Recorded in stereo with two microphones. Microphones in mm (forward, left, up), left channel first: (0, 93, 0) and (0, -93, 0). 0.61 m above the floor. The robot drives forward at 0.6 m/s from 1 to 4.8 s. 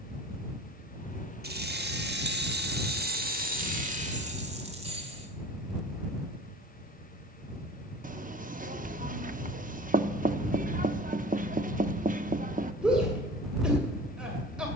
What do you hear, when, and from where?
1.4 s keys jangling: 60° right (ahead or behind), 1.3 m; by 5.3 s 35° right (ahead or behind), 2 m
8.0 s knocking: 45° right (ahead or behind), 0.6 m
12.8 s a shout: 5° right (ahead or behind), 2 m